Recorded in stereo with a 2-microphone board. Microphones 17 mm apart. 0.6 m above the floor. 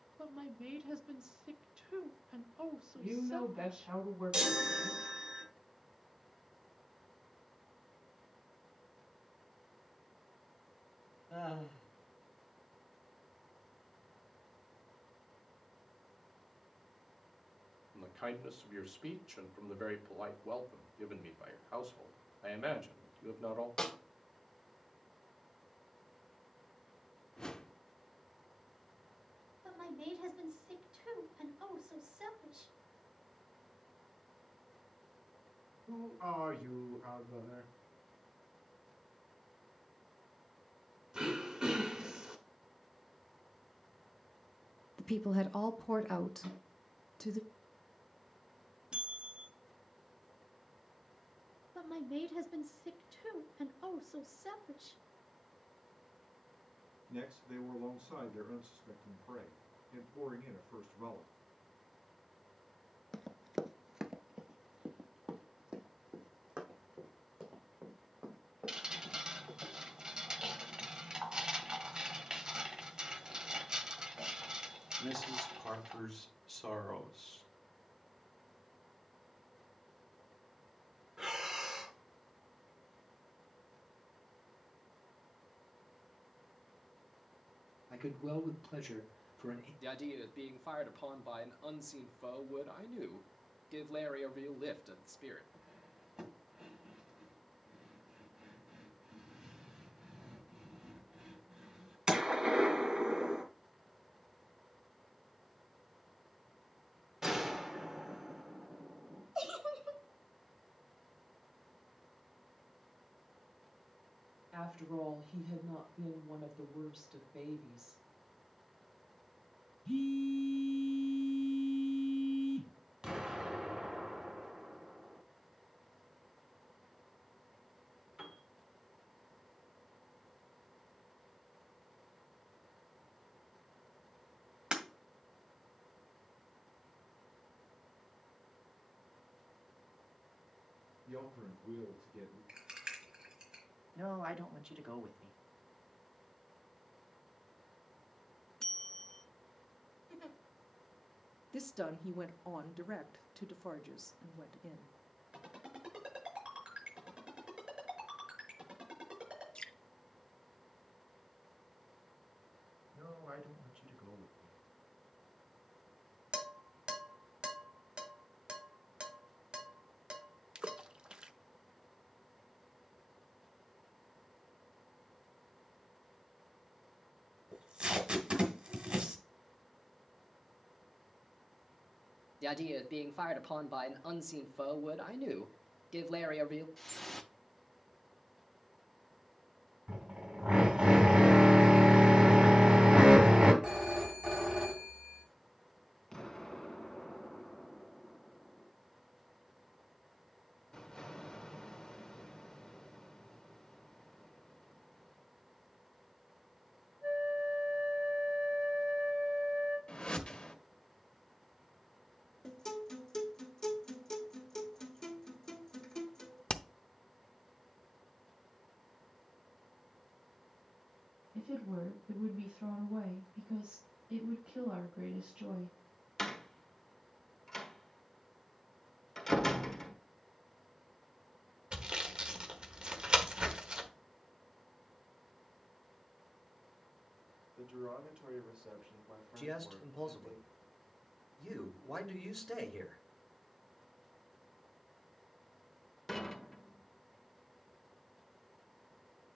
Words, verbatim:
But my maid has been sick too, and oh so You selfish. know best how to work with her. Uh. From the kindness of your speech and from the very polite welcome given me by your household, I imagine you have not altered. But my maid has been sick too, and oh so selfish. Who are you, our brother? The people had all poured out to the... But my maid has been sick too, and oh so selfish. Next, they were alongside their unsuspecting prey, and pouring in a first volley. Missus Parker's sorrows. I could dwell with pleasure for an... The idea of being fired upon by an unseen foe would, I knew, give Larry a real lift of the spirit. After all, he had not been one of the worst of babies. The operant wheeled to get... No, I don't want you to go with me. This done, he went on direct to Defarge's and went in. No, I don't want you to go with me. The idea of being fired upon by an unseen foe would, I knew, give Larry a real... If it were, it would be thrown away, because it would kill our greatest joy. The derogatory reception of my friend's She asked work impulsively, You, why do you stay here?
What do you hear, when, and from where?
0.2 s a woman speaking: 45° right (ahead or behind), 0.8 m
3.0 s a woman speaking: 55° right (ahead or behind), 4 m
4.3 s a chime: 60° right (ahead or behind), 1.9 m
11.3 s laughter: 25° left (ahead or behind), 1.5 m
17.9 s a man speaking: 20° right (ahead or behind), 1.5 m
23.8 s a snare drum: 50° left (ahead or behind), 2 m
27.4 s a whoosh: 45° left (ahead or behind), 0.6 m
29.6 s a woman speaking: 50° right (ahead or behind), 3.5 m
35.9 s a man speaking: 70° right (ahead or behind), 4.5 m
41.1 s throat clearing: 50° right (ahead or behind), 1.5 m
45.0 s a woman speaking: 20° left (ahead or behind), 0.6 m
46.4 s a microwave: 85° right, 4.5 m
48.9 s a bell: 65° right (ahead or behind), 3 m
51.8 s a woman speaking: centre (ahead or behind), 0.6 m
57.1 s a man speaking: 80° right, 5.5 m
63.1 s running footsteps: 20° left (ahead or behind), 0.5 m; by 69.6 s 80° right, 4 m
68.7 s dripping: 45° right (ahead or behind), 1.3 m
75.0 s a man speaking: centre (ahead or behind), 1.7 m
81.2 s breathing: 30° right (ahead or behind), 1.2 m
87.9 s a man speaking: 15° right (ahead or behind), 1.6 m
89.8 s a man speaking: 5° left (ahead or behind), 0.9 m
95.5 s cutlery clinking: 40° right (ahead or behind), 2.5 m
102.1 s a gunshot: 50° right (ahead or behind), 2 m
107.2 s a gunshot: 25° right (ahead or behind), 1.3 m
109.3 s a giggle: 30° right (ahead or behind), 1.2 m
114.5 s a woman speaking: 30° right (ahead or behind), 2.5 m
119.8 s a phone buzzing: 25° left (ahead or behind), 1.3 m
123.0 s an explosion: 45° right (ahead or behind), 3 m
128.2 s a piano: 40° right (ahead or behind), 2.0 m
134.7 s breaking glass: 60° right (ahead or behind), 1.9 m
141.1 s a man speaking: 70° right (ahead or behind), 5 m
142.5 s a rattle: 50° right (ahead or behind), 3.5 m
143.9 s a man speaking: 50° right (ahead or behind), 1.3 m
148.6 s a bell: 35° left (ahead or behind), 0.6 m
150.1 s a giggle: 5° left (ahead or behind), 1.6 m
151.5 s a woman speaking: 15° left (ahead or behind), 0.7 m
155.3 s a ringtone: 75° right (ahead or behind), 5.5 m
159.6 s dripping: 75° left (ahead or behind), 0.8 m
162.9 s a man speaking: 70° right (ahead or behind), 2.5 m
166.3 s dishes clattering: 85° right, 2.5 m
170.6 s a splash: 55° right (ahead or behind), 0.5 m
177.5 s tape being pulled: 80° right, 1.8 m
182.4 s a man speaking: 10° right (ahead or behind), 0.8 m
186.8 s dripping: 15° left (ahead or behind), 0.9 m
189.9 s a drill: 80° right, 2.5 m
193.6 s a phone ringing: 70° right (ahead or behind), 3 m
196.1 s an explosion: 35° left (ahead or behind), 1.5 m
200.7 s an explosion: 45° left (ahead or behind), 1.3 m
207.0 s a flute: 80° right, 2.5 m
209.9 s a whoosh: 80° left, 1.4 m
212.4 s a guitar: 35° left (ahead or behind), 2 m
216.5 s hammering: 70° left (ahead or behind), 0.5 m
221.3 s a woman speaking: 75° right (ahead or behind), 4 m
226.2 s a door slam: 25° left (ahead or behind), 1.4 m
231.7 s sawing: 60° right (ahead or behind), 1.3 m
237.6 s a man speaking: 55° right (ahead or behind), 3 m
239.4 s a man speaking: 10° left (ahead or behind), 1.8 m
246.1 s dishes clattering: 20° left (ahead or behind), 1.5 m